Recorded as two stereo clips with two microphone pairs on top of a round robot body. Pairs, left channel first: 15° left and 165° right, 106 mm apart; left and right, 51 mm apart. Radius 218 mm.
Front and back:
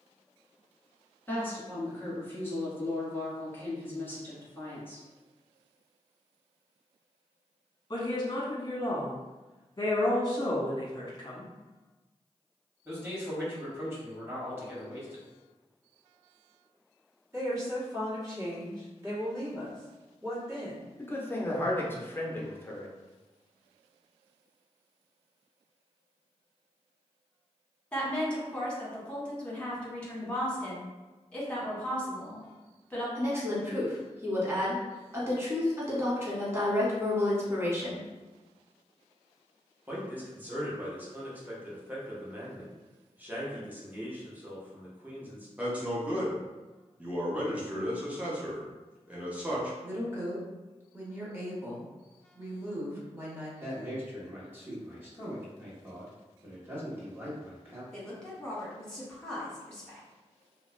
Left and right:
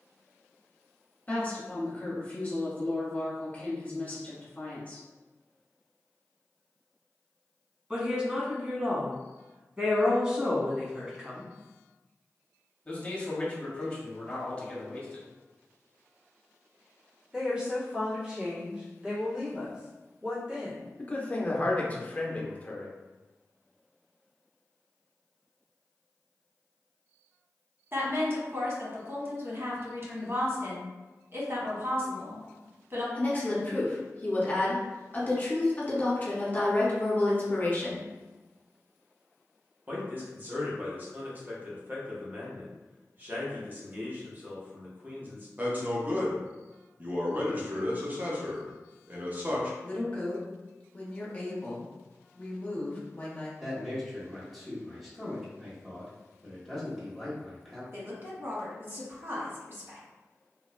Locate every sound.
1.3 s a woman speaking: 75° left, 1.5 m
7.9 s a woman speaking: 30° right, 1.0 m
12.8 s a man speaking: 145° left, 1.4 m
17.3 s a woman speaking: 150° right, 1.6 m
21.0 s a man speaking: 80° left, 0.9 m
27.9 s a woman speaking: 65° right, 1.2 m
33.1 s a woman speaking: 140° left, 1.3 m
39.9 s a man speaking: 110° right, 1.1 m
45.6 s a man speaking: 105° right, 0.9 m
49.8 s a woman speaking: 140° left, 1.0 m
53.6 s a man speaking: 175° right, 1.4 m
57.9 s a woman speaking: 70° right, 1.5 m